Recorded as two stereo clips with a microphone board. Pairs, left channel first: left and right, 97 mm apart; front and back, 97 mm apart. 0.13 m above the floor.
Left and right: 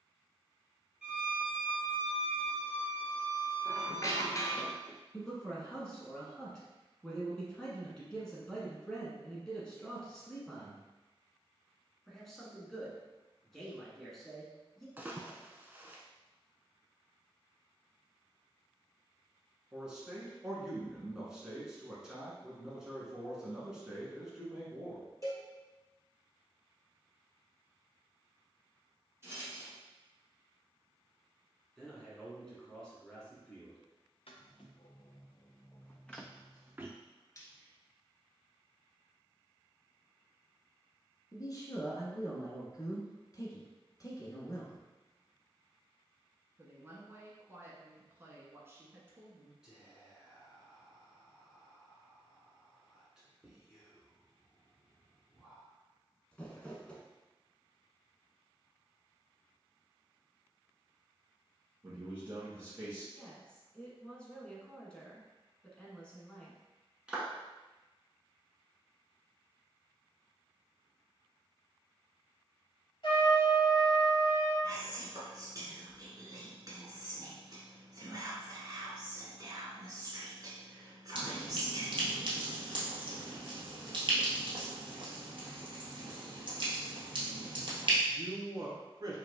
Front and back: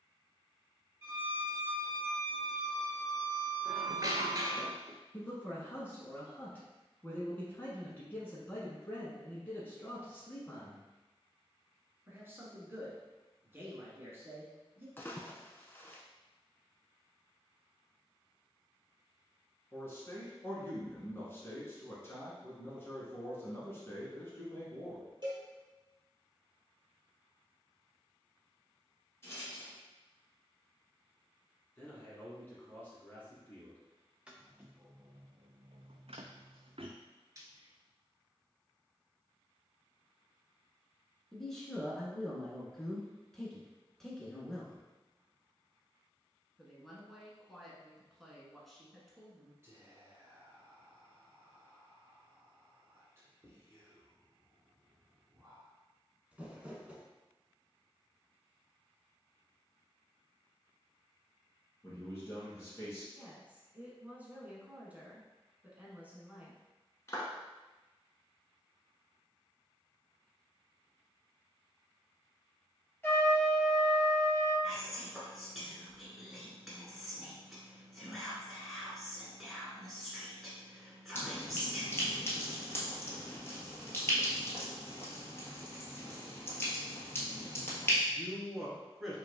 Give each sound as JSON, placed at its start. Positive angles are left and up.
{"t": 1.0, "sound": "a violin", "azimuth_deg": -165, "distance_m": 1.4}
{"t": 3.6, "sound": "a squeak", "azimuth_deg": 135, "distance_m": 0.6}
{"t": 5.1, "sound": "a man speaking", "azimuth_deg": 20, "distance_m": 1.1}
{"t": 12.1, "sound": "a man speaking", "azimuth_deg": 175, "distance_m": 1.2}
{"t": 15.0, "sound": "a splash", "azimuth_deg": -40, "distance_m": 0.6}
{"t": 19.7, "sound": "a man speaking", "azimuth_deg": -15, "distance_m": 1.4}
{"t": 25.2, "sound": "a cowbell", "azimuth_deg": 145, "distance_m": 1.9}
{"t": 29.2, "sound": "a rattle", "azimuth_deg": -45, "distance_m": 1.5}
{"t": 31.8, "sound": "a man speaking", "azimuth_deg": 20, "distance_m": 1.6}
{"t": 34.3, "sound": "footsteps", "azimuth_deg": 100, "distance_m": 1.0}
{"t": 37.4, "sound": "frying", "azimuth_deg": 135, "distance_m": 0.8}
{"t": 41.3, "sound": "a man speaking", "azimuth_deg": 85, "distance_m": 1.3}
{"t": 46.6, "sound": "a woman speaking", "azimuth_deg": -85, "distance_m": 1.1}
{"t": 49.6, "sound": "whispering", "azimuth_deg": -165, "distance_m": 1.5}
{"t": 56.3, "sound": "crumpling", "azimuth_deg": 135, "distance_m": 0.9}
{"t": 61.8, "sound": "a man speaking", "azimuth_deg": -45, "distance_m": 1.5}
{"t": 63.1, "sound": "a woman speaking", "azimuth_deg": 145, "distance_m": 1.0}
{"t": 67.1, "sound": "a clap", "azimuth_deg": -20, "distance_m": 1.0}
{"t": 73.0, "sound": "a trumpet", "azimuth_deg": 70, "distance_m": 1.7}
{"t": 74.6, "sound": "whispering", "azimuth_deg": -90, "distance_m": 1.8}
{"t": 81.2, "sound": "dripping", "azimuth_deg": -65, "distance_m": 1.5}
{"t": 88.1, "sound": "a man speaking", "azimuth_deg": -95, "distance_m": 1.5}